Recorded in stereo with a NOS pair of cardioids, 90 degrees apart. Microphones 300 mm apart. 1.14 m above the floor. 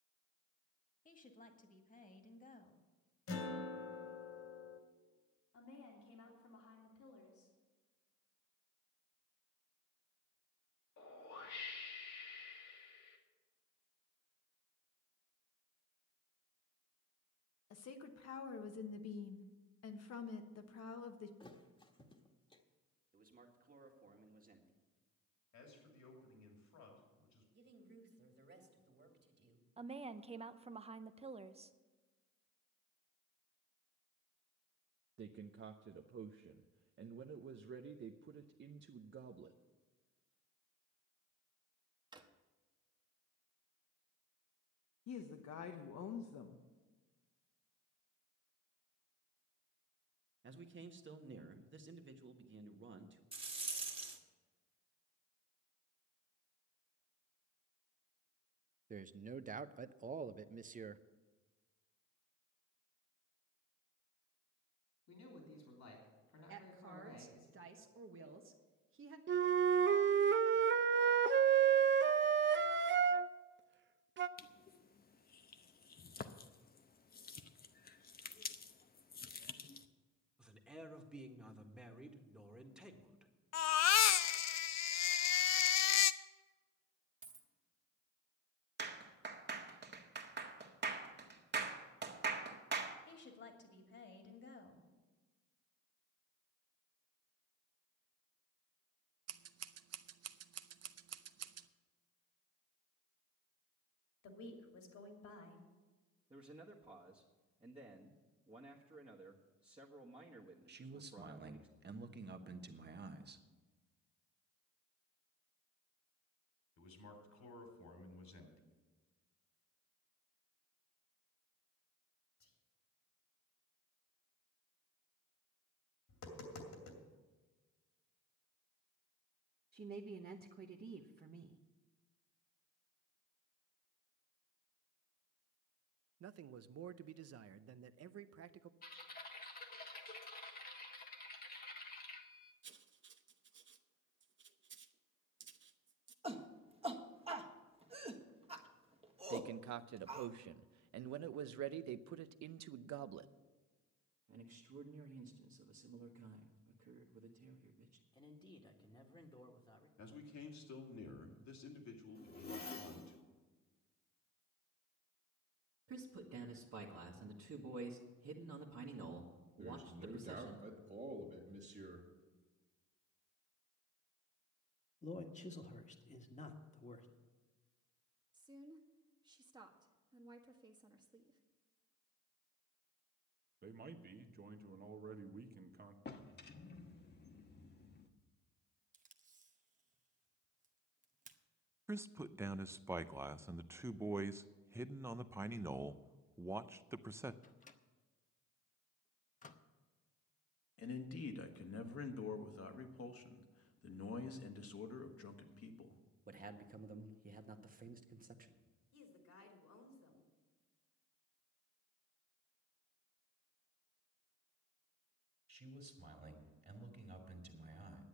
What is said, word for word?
He should like to be paid and go. A man came out from behind the pillars. A sacred power was in the beam, and from it the prow of the... It was marked chloroform and was empty. As for the opening in front, which is... Giving Ruther the rest of the work to do. A man came out from behind the pillars. They concocted a potion, and when it was ready, they put it into a goblet. He is the guide who owns them. As we came still nearer, this individual began to run to... There is no doubt at all of it, monsieur. We knew what these were like, for not at cards, dice, or wheels, he had... With an air of being neither married nor entangled. He should like to be paid and go. The week was going by. There was another pause, and then, one after another, several minor witnesses. She was smiling and looking up into my eyes. It was marked chloroform and was empty. She may be an antiquated Eve for me. Nothing was more to be desired than that every practical... They concocted a potion, and when it was ready, they put it into a goblet. An extraordinary instance of a similar kind occurred with a terrier bitch. And indeed, I can never endure without... As we came still nearer, this individual began to run to... Chris put down his spyglass, and the two boys, hidden on the piney knoll, watched There's the no procession. Doubt at all of it, monsieur. Lord Chislehurst is not the worst. Soon, she stopped and wiped her face on her sleeve. They might be, joined to an already weakened con... Chris put down his spyglass, and the two boys, hidden on the piney knoll, watched the procession. And indeed, I can never endure without repulsion the noise and disorder of drunken people. What had become of them, he had not the faintest conception. He is the guide who owns them. She was smiling and looking up into my eyes.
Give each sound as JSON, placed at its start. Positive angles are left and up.
{"t": 1.1, "sound": "a woman speaking", "azimuth_deg": 25, "distance_m": 1.9}
{"t": 3.3, "sound": "a guitar", "azimuth_deg": 60, "distance_m": 2.5}
{"t": 5.5, "sound": "a woman speaking", "azimuth_deg": 70, "distance_m": 2.5}
{"t": 11.0, "sound": "a whoosh", "azimuth_deg": 70, "distance_m": 2.5}
{"t": 17.7, "sound": "a woman speaking", "azimuth_deg": 60, "distance_m": 1.4}
{"t": 21.4, "sound": "a thud", "azimuth_deg": 15, "distance_m": 1.5}
{"t": 23.1, "sound": "a man speaking", "azimuth_deg": -30, "distance_m": 2.0}
{"t": 25.5, "sound": "a man speaking", "azimuth_deg": 70, "distance_m": 3.0}
{"t": 27.5, "sound": "a woman speaking", "azimuth_deg": -35, "distance_m": 2.5}
{"t": 29.8, "sound": "a woman speaking", "azimuth_deg": -20, "distance_m": 0.8}
{"t": 35.2, "sound": "a man speaking", "azimuth_deg": -40, "distance_m": 0.7}
{"t": 42.1, "sound": "a drawer", "azimuth_deg": -15, "distance_m": 1.0}
{"t": 45.1, "sound": "a woman speaking", "azimuth_deg": 70, "distance_m": 1.0}
{"t": 50.4, "sound": "a man speaking", "azimuth_deg": -40, "distance_m": 1.4}
{"t": 53.3, "sound": "a rattle", "azimuth_deg": -20, "distance_m": 1.7}
{"t": 58.9, "sound": "a man speaking", "azimuth_deg": -25, "distance_m": 0.6}
{"t": 65.1, "sound": "a man speaking", "azimuth_deg": 70, "distance_m": 3.5}
{"t": 66.5, "sound": "a woman speaking", "azimuth_deg": -45, "distance_m": 1.2}
{"t": 69.3, "sound": "a flute", "azimuth_deg": -40, "distance_m": 0.6}
{"t": 74.4, "sound": "crushing", "azimuth_deg": 30, "distance_m": 0.8}
{"t": 80.4, "sound": "a man speaking", "azimuth_deg": -5, "distance_m": 1.7}
{"t": 83.5, "sound": "a baby crying", "azimuth_deg": 60, "distance_m": 0.6}
{"t": 87.2, "sound": "a dropped coin", "azimuth_deg": -25, "distance_m": 2.5}
{"t": 88.8, "sound": "a clap", "azimuth_deg": -35, "distance_m": 1.7}
{"t": 93.1, "sound": "a woman speaking", "azimuth_deg": 45, "distance_m": 2.0}
{"t": 99.3, "sound": "scissors", "azimuth_deg": -55, "distance_m": 0.7}
{"t": 104.2, "sound": "a woman speaking", "azimuth_deg": 65, "distance_m": 3.0}
{"t": 106.3, "sound": "a man speaking", "azimuth_deg": -20, "distance_m": 1.6}
{"t": 110.7, "sound": "a man speaking", "azimuth_deg": -35, "distance_m": 1.3}
{"t": 116.8, "sound": "a man speaking", "azimuth_deg": 70, "distance_m": 3.0}
{"t": 122.4, "sound": "whispering", "azimuth_deg": 55, "distance_m": 2.5}
{"t": 126.1, "sound": "tapping", "azimuth_deg": 70, "distance_m": 2.5}
{"t": 129.7, "sound": "a woman speaking", "azimuth_deg": -35, "distance_m": 1.0}
{"t": 136.2, "sound": "a man speaking", "azimuth_deg": -55, "distance_m": 0.7}
{"t": 138.8, "sound": "typing on a keyboard", "azimuth_deg": 30, "distance_m": 1.4}
{"t": 142.6, "sound": "writing", "azimuth_deg": -40, "distance_m": 0.8}
{"t": 146.2, "sound": "a shout", "azimuth_deg": -20, "distance_m": 1.5}
{"t": 149.3, "sound": "a man speaking", "azimuth_deg": -65, "distance_m": 0.7}
{"t": 154.3, "sound": "a man speaking", "azimuth_deg": -55, "distance_m": 1.6}
{"t": 158.1, "sound": "a man speaking", "azimuth_deg": 15, "distance_m": 1.7}
{"t": 160.0, "sound": "a man speaking", "azimuth_deg": 65, "distance_m": 2.5}
{"t": 162.2, "sound": "a zipper", "azimuth_deg": 30, "distance_m": 1.6}
{"t": 165.9, "sound": "a man speaking", "azimuth_deg": -55, "distance_m": 1.6}
{"t": 169.6, "sound": "a man speaking", "azimuth_deg": -25, "distance_m": 2.5}
{"t": 175.0, "sound": "a man speaking", "azimuth_deg": 25, "distance_m": 1.6}
{"t": 178.3, "sound": "a woman speaking", "azimuth_deg": -15, "distance_m": 1.6}
{"t": 183.6, "sound": "a man speaking", "azimuth_deg": -30, "distance_m": 1.2}
{"t": 186.1, "sound": "a drawer", "azimuth_deg": 35, "distance_m": 1.2}
{"t": 188.9, "sound": "tape being pulled", "azimuth_deg": -25, "distance_m": 1.0}
{"t": 191.9, "sound": "a man speaking", "azimuth_deg": -10, "distance_m": 0.5}
{"t": 197.4, "sound": "a microwave", "azimuth_deg": 25, "distance_m": 0.8}
{"t": 200.8, "sound": "a man speaking", "azimuth_deg": 50, "distance_m": 1.6}
{"t": 206.3, "sound": "a man speaking", "azimuth_deg": -30, "distance_m": 1.4}
{"t": 208.9, "sound": "a woman speaking", "azimuth_deg": 70, "distance_m": 3.0}
{"t": 215.5, "sound": "a man speaking", "azimuth_deg": -30, "distance_m": 2.5}